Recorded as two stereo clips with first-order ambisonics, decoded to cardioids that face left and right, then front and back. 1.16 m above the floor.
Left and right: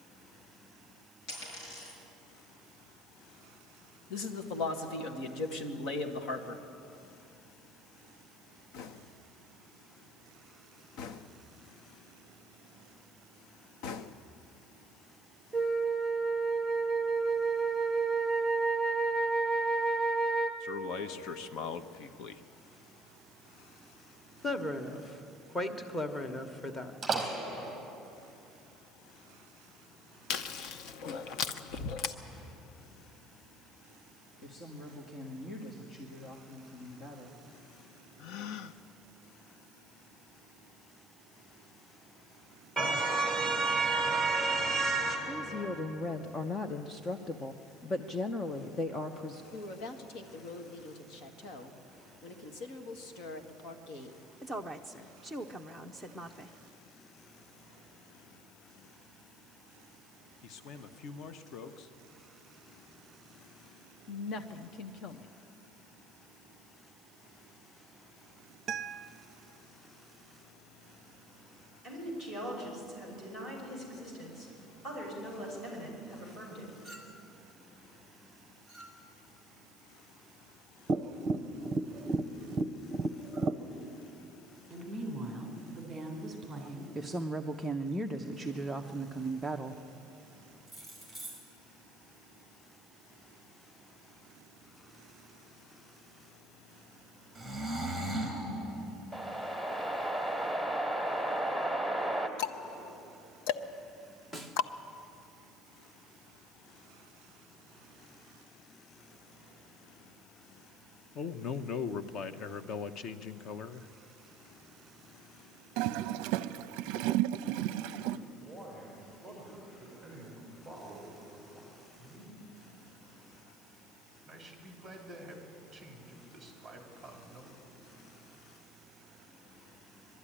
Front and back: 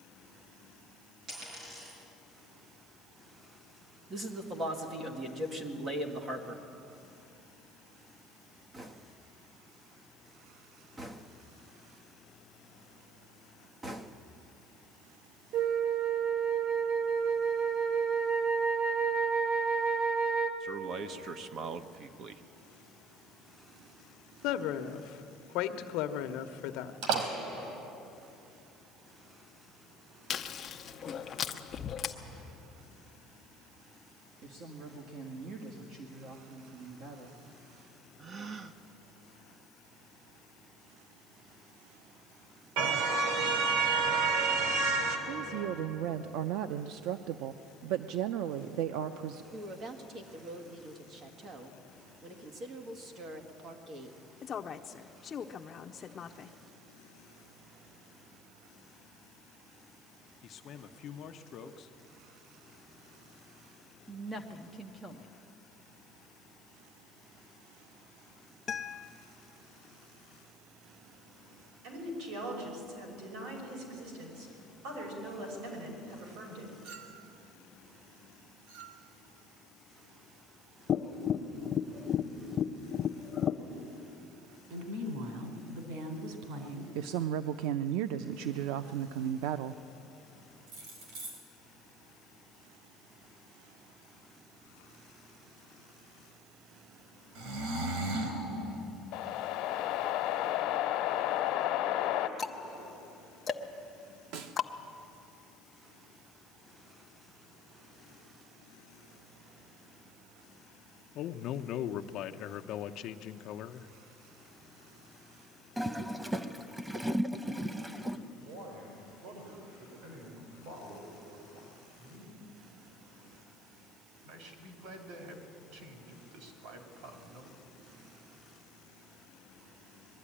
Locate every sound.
1.3 s a dropped coin: 125° left, 6.5 m
4.1 s a man speaking: 115° left, 1.8 m
8.7 s knocking: 105° left, 0.8 m
15.5 s a flute: 175° left, 1.7 m
20.6 s a man speaking: 125° left, 0.8 m
24.4 s a woman speaking: 20° left, 1.1 m
27.0 s a door slam: 155° right, 4 m
30.3 s chewing: 60° left, 0.8 m
34.4 s a woman speaking: 145° left, 1.9 m
38.2 s a gasp: 115° left, 0.6 m
42.8 s a car horn: straight behind, 2 m
45.3 s a woman speaking: 165° left, 0.6 m
49.5 s a woman speaking: 125° left, 1.7 m
54.4 s a woman speaking: 10° left, 0.6 m
60.4 s a man speaking: 50° left, 0.9 m
64.1 s a woman speaking: 100° left, 0.7 m
68.7 s a guitar: 50° right, 0.6 m
71.8 s a woman speaking: 160° left, 5.5 m
76.8 s a clink: 170° left, 2 m
80.9 s tapping: 45° right, 0.7 m
84.7 s a woman speaking: 165° right, 3.5 m
87.0 s a woman speaking: 175° right, 0.6 m
90.7 s keys jangling: 170° left, 5 m
97.3 s snoring: 175° right, 4 m
99.1 s a whoosh: 10° left, 1.4 m
102.4 s ticking: 70° left, 0.7 m
104.3 s a snare drum: 165° left, 1.2 m
111.2 s a man speaking: 45° left, 0.7 m
115.8 s a toilet flushing: 100° right, 0.5 m
118.4 s a man speaking: 175° left, 6 m
124.2 s a man speaking: 170° right, 3.5 m